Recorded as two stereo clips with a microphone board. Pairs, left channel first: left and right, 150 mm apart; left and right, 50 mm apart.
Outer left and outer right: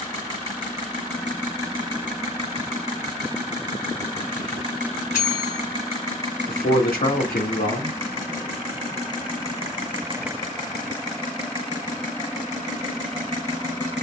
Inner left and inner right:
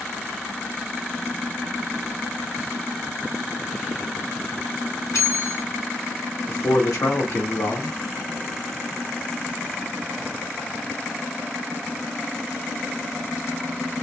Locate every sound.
5.1 s a bell: 80° left, 2.5 m
6.5 s a man speaking: 80° left, 1.5 m